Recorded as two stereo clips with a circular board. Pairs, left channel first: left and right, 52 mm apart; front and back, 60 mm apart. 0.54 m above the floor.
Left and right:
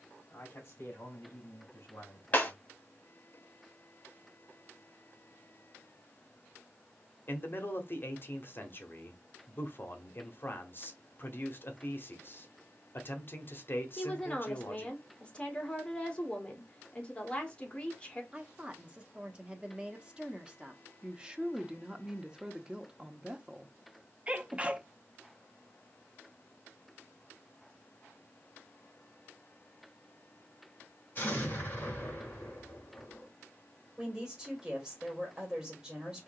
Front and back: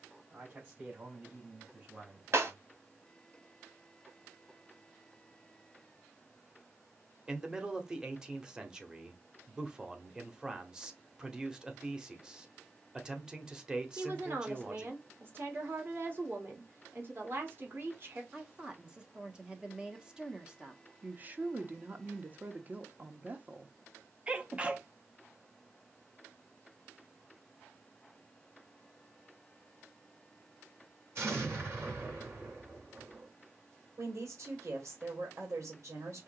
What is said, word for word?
I can't stay at home in the evening if there's water. In the middle of the eighteenth century, Buffon in France produced a thesis attempting to state he simple geological... He was an honest man, as tender-hearted as a woman, and to the last degree cher- I thought Missus Thornton had been made of sterner stuff. You surely do not mean to throw the guilt on Bethel. Between these two gifts, there were others of generous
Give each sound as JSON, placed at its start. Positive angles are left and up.
{"t": 0.3, "sound": "a man speaking", "azimuth_deg": 130, "distance_m": 3.5}
{"t": 2.3, "sound": "breaking glass", "azimuth_deg": 145, "distance_m": 1.5}
{"t": 7.3, "sound": "a man speaking", "azimuth_deg": 110, "distance_m": 1.0}
{"t": 14.0, "sound": "a woman speaking", "azimuth_deg": 150, "distance_m": 1.7}
{"t": 18.3, "sound": "a woman speaking", "azimuth_deg": -130, "distance_m": 1.0}
{"t": 21.0, "sound": "a woman speaking", "azimuth_deg": -150, "distance_m": 0.9}
{"t": 24.3, "sound": "a sneeze", "azimuth_deg": -130, "distance_m": 0.8}
{"t": 31.1, "sound": "an explosion", "azimuth_deg": 135, "distance_m": 3.5}
{"t": 34.0, "sound": "a woman speaking", "azimuth_deg": -165, "distance_m": 2.0}